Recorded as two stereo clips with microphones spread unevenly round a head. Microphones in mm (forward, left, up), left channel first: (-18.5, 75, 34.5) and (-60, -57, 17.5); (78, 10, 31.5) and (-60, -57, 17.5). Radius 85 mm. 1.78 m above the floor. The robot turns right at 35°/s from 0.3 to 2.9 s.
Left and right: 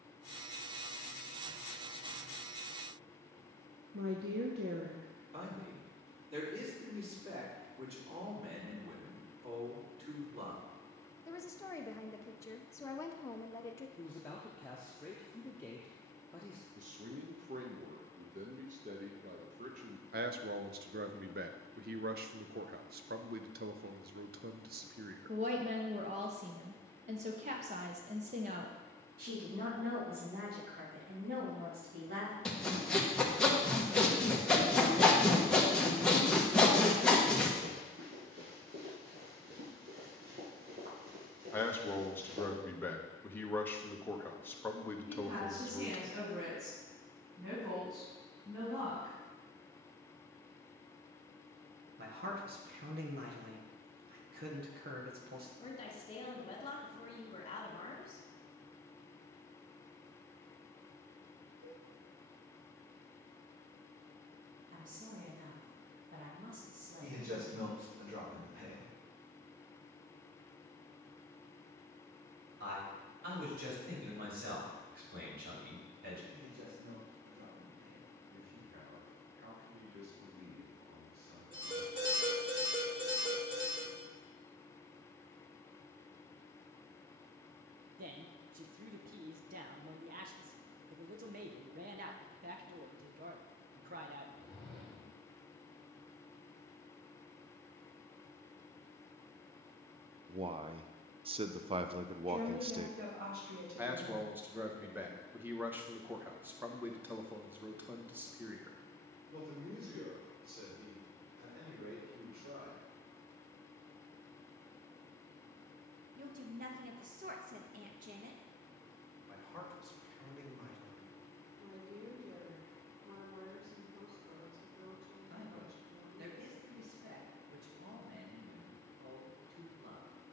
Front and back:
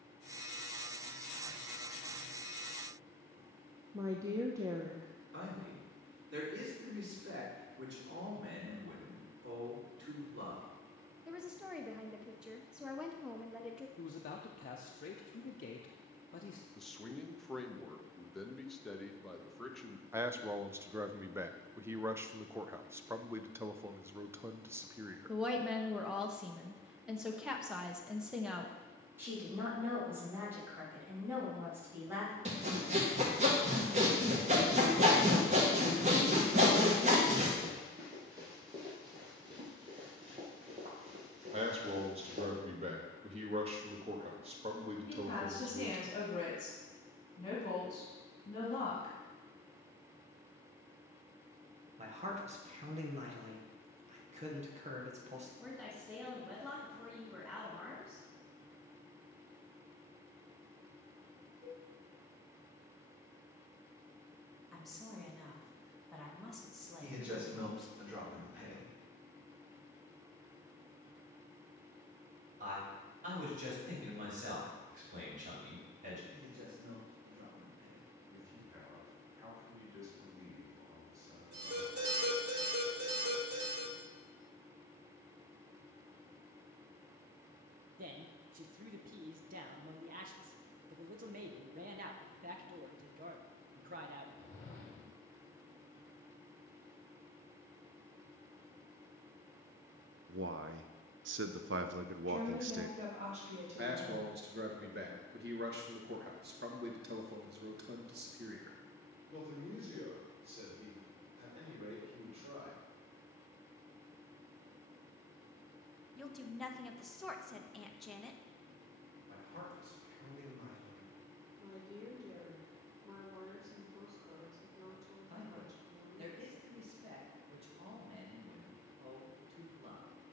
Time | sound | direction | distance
3.9 | a woman speaking | 85° right | 0.8 m
5.3 | a man speaking | 155° right | 4 m
11.2 | a woman speaking | 115° left | 0.8 m
14.0 | a man speaking | 5° right | 0.8 m
16.8 | a man speaking | 65° right | 1.2 m
20.1 | a man speaking | 80° right | 0.7 m
25.3 | a woman speaking | 65° right | 0.8 m
29.2 | a woman speaking | 80° right | 3.5 m
32.5 | sawing | 150° left | 1.4 m
37.6 | running footsteps | 80° right | 5 m
41.5 | a man speaking | 145° left | 1.3 m
45.1 | a woman speaking | 35° right | 3.5 m
52.0 | a man speaking | 110° right | 2 m
55.6 | a woman speaking | 120° left | 2 m
61.6 | a cowbell | 90° right | 4.5 m
64.7 | a woman speaking | 65° right | 2.5 m
67.0 | a man speaking | 75° right | 5 m
72.6 | a man speaking | 115° right | 4.5 m
76.3 | a man speaking | 125° right | 2 m
78.3 | a man speaking | 85° right | 3 m
81.5 | an alarm | 160° right | 4.5 m
88.0 | a man speaking | 125° right | 1.2 m
94.4 | a whoosh | straight ahead | 1.7 m
100.3 | a man speaking | 160° right | 0.6 m
102.3 | a woman speaking | 110° right | 4 m
103.8 | a man speaking | 175° left | 1.4 m
109.3 | a man speaking | 105° right | 4.5 m
116.2 | a woman speaking | 65° right | 1.0 m
119.3 | a man speaking | 165° left | 2.5 m
121.6 | a woman speaking | 85° right | 4 m
125.3 | a man speaking | 105° right | 2.5 m